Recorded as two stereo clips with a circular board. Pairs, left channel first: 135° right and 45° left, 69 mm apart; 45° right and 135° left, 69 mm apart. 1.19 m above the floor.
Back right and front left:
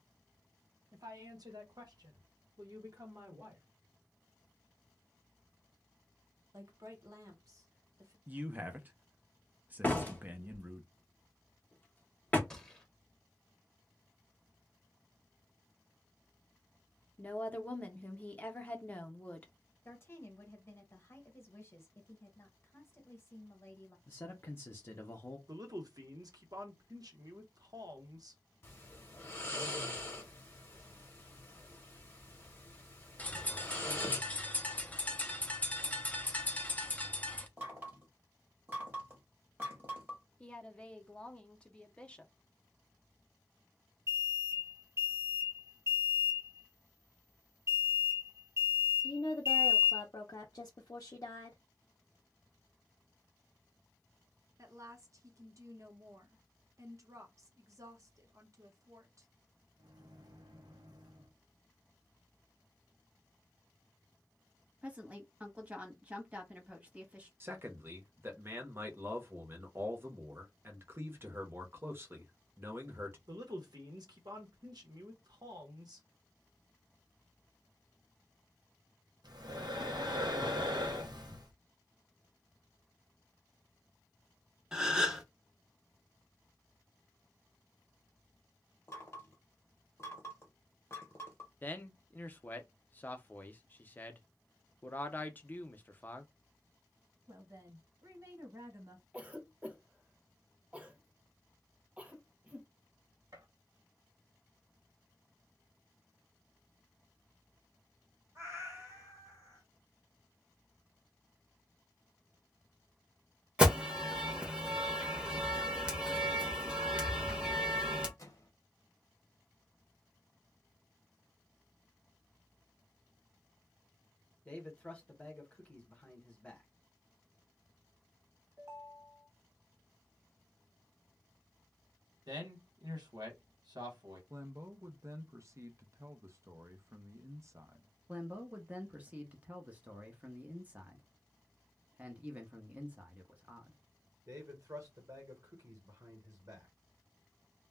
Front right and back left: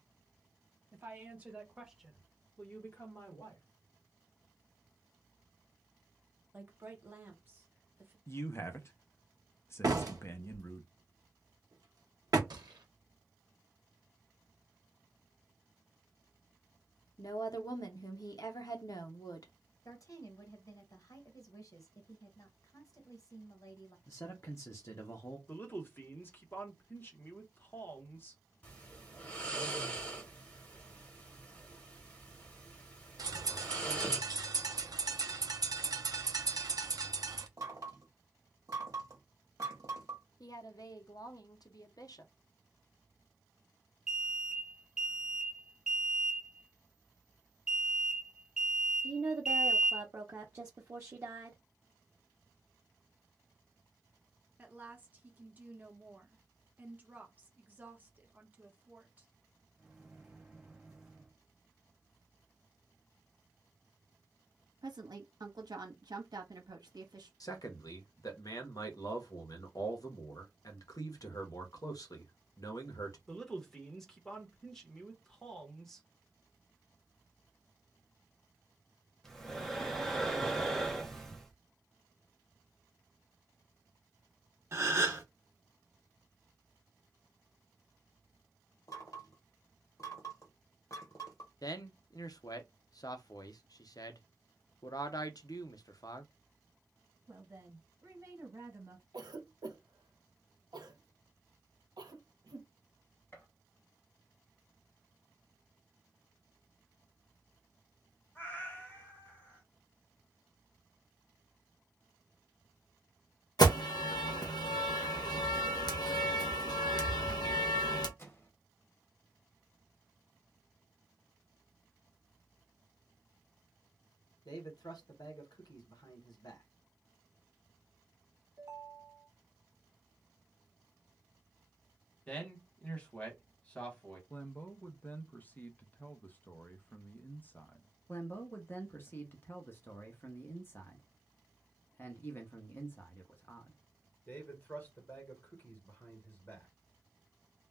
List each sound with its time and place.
0.9 s a woman speaking: 80° left, 1.2 m; by 3.6 s 5° right, 1.0 m
6.5 s a woman speaking: 80° left, 1.2 m
8.3 s a man speaking: 10° right, 0.5 m
9.8 s a door slam: 160° left, 0.7 m
12.5 s a gunshot: 145° left, 0.8 m
17.2 s a woman speaking: 70° right, 0.6 m
19.9 s a woman speaking: 80° right, 1.0 m
24.1 s a man speaking: 85° right, 0.5 m
25.5 s a man speaking: 15° left, 0.8 m
28.6 s snoring: 100° right, 1.0 m
33.2 s a bird: 160° left, 0.5 m
37.6 s knocking: 100° left, 1.0 m
40.4 s a woman speaking: 65° right, 0.6 m
44.1 s an alarm: 60° left, 0.6 m
49.0 s a woman speaking: 175° right, 0.5 m
54.6 s a woman speaking: 75° left, 0.9 m
59.8 s a microwave: 55° left, 0.6 m
64.8 s a woman speaking: 115° left, 0.9 m
67.4 s a man speaking: 10° right, 0.8 m
73.3 s a man speaking: 40° left, 0.9 m
79.2 s breathing: 40° left, 0.6 m
84.7 s a gasp: 120° left, 0.8 m
88.9 s knocking: 80° right, 0.8 m
91.6 s a man speaking: 70° right, 0.5 m
97.3 s a woman speaking: 90° left, 1.3 m
99.1 s a cough: 115° left, 0.8 m
103.3 s a gunshot: 15° left, 1.2 m
108.3 s a cat meowing: 10° left, 1.3 m
113.6 s an alarm: 30° right, 0.7 m
118.2 s a microwave: 95° right, 0.7 m
124.5 s a man speaking: 65° right, 0.9 m
128.6 s a ringtone: 90° left, 1.2 m
132.3 s a man speaking: 25° left, 1.1 m
134.3 s a man speaking: 15° left, 0.5 m
138.1 s a man speaking: 10° right, 0.7 m
144.3 s a man speaking: 15° left, 1.2 m